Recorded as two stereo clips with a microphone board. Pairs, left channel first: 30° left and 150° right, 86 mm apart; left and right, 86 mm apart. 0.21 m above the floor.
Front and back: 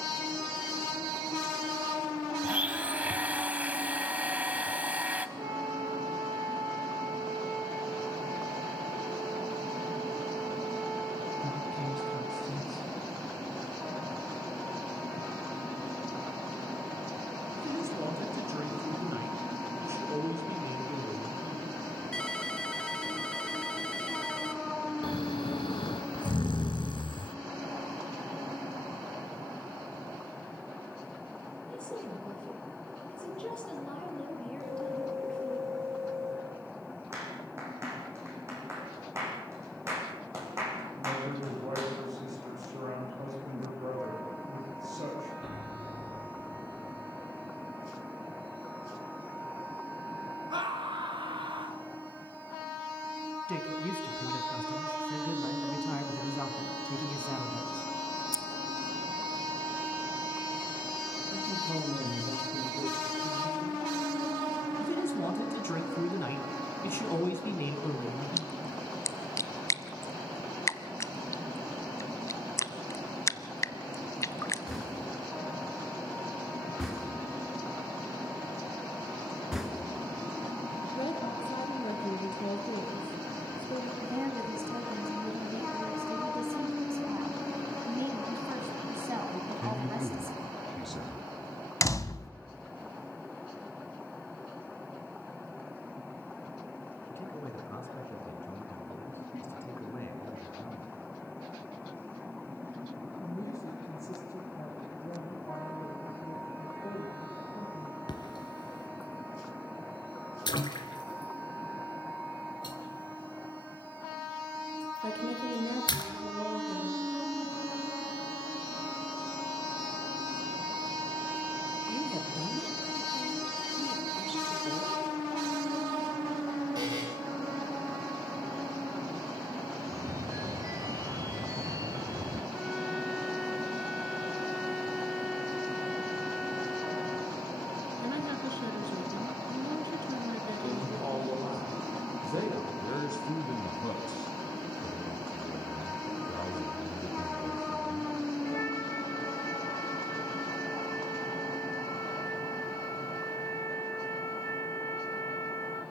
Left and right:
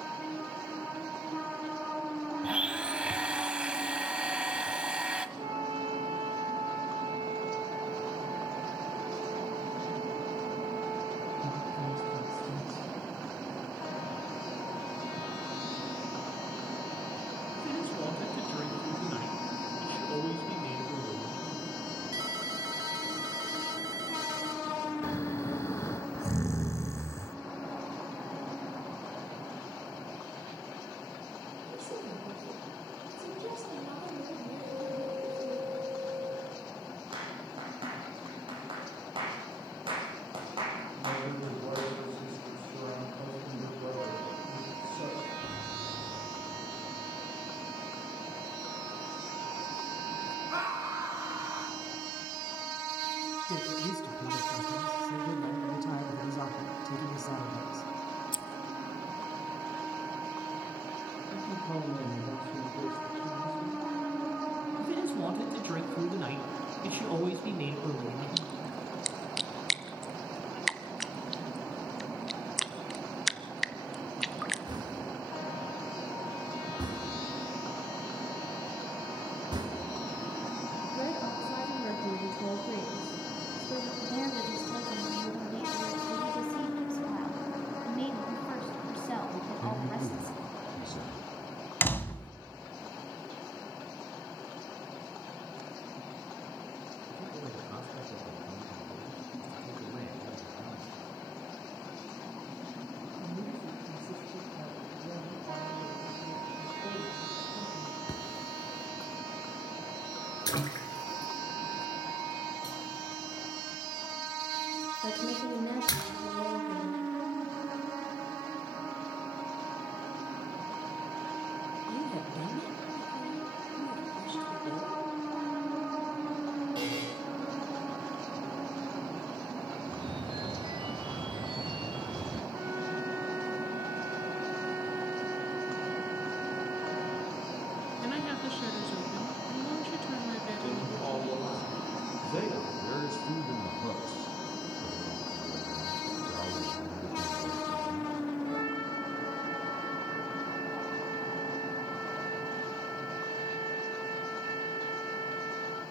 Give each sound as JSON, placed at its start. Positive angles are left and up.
{"t": 2.4, "sound": "a blender", "azimuth_deg": -140, "distance_m": 1.1}
{"t": 5.4, "sound": "a flute", "azimuth_deg": -115, "distance_m": 8.5}
{"t": 11.4, "sound": "a woman speaking", "azimuth_deg": -60, "distance_m": 2.0}
{"t": 17.6, "sound": "a man speaking", "azimuth_deg": 155, "distance_m": 3.5}
{"t": 22.1, "sound": "a ringtone", "azimuth_deg": -50, "distance_m": 1.0}
{"t": 25.0, "sound": "snoring", "azimuth_deg": 35, "distance_m": 0.6}
{"t": 31.6, "sound": "a woman speaking", "azimuth_deg": -50, "distance_m": 5.5}
{"t": 34.6, "sound": "a phone ringing", "azimuth_deg": -95, "distance_m": 7.0}
{"t": 37.1, "sound": "a clap", "azimuth_deg": -95, "distance_m": 8.0}
{"t": 41.0, "sound": "a man speaking", "azimuth_deg": -105, "distance_m": 10.0}
{"t": 45.4, "sound": "an explosion", "azimuth_deg": -70, "distance_m": 6.0}
{"t": 50.5, "sound": "a scream", "azimuth_deg": -140, "distance_m": 3.0}
{"t": 53.5, "sound": "a man speaking", "azimuth_deg": 100, "distance_m": 1.9}
{"t": 58.3, "sound": "scissors", "azimuth_deg": 70, "distance_m": 0.6}
{"t": 61.3, "sound": "a man speaking", "azimuth_deg": 180, "distance_m": 6.0}
{"t": 64.8, "sound": "a man speaking", "azimuth_deg": -25, "distance_m": 2.0}
{"t": 68.4, "sound": "a splash", "azimuth_deg": 0, "distance_m": 0.8}
{"t": 74.7, "sound": "knocking", "azimuth_deg": -65, "distance_m": 2.5}
{"t": 80.9, "sound": "a woman speaking", "azimuth_deg": 40, "distance_m": 3.5}
{"t": 84.0, "sound": "a woman speaking", "azimuth_deg": 160, "distance_m": 1.6}
{"t": 89.3, "sound": "a man speaking", "azimuth_deg": 115, "distance_m": 4.5}
{"t": 91.8, "sound": "a door slam", "azimuth_deg": 35, "distance_m": 1.0}
{"t": 97.1, "sound": "a man speaking", "azimuth_deg": -30, "distance_m": 3.0}
{"t": 103.2, "sound": "a woman speaking", "azimuth_deg": -25, "distance_m": 4.5}
{"t": 108.1, "sound": "a splash", "azimuth_deg": 50, "distance_m": 2.5}
{"t": 115.0, "sound": "a woman speaking", "azimuth_deg": -125, "distance_m": 5.0}
{"t": 121.9, "sound": "a woman speaking", "azimuth_deg": 120, "distance_m": 5.0}
{"t": 126.8, "sound": "a buzzer", "azimuth_deg": -115, "distance_m": 7.0}
{"t": 129.8, "sound": "a phone ringing", "azimuth_deg": -100, "distance_m": 2.0}
{"t": 132.5, "sound": "a flute", "azimuth_deg": -65, "distance_m": 0.9}
{"t": 138.0, "sound": "a woman speaking", "azimuth_deg": 180, "distance_m": 2.0}
{"t": 140.6, "sound": "a man speaking", "azimuth_deg": 160, "distance_m": 7.0}
{"t": 142.8, "sound": "a man speaking", "azimuth_deg": 55, "distance_m": 2.5}
{"t": 148.4, "sound": "a trumpet", "azimuth_deg": 85, "distance_m": 4.5}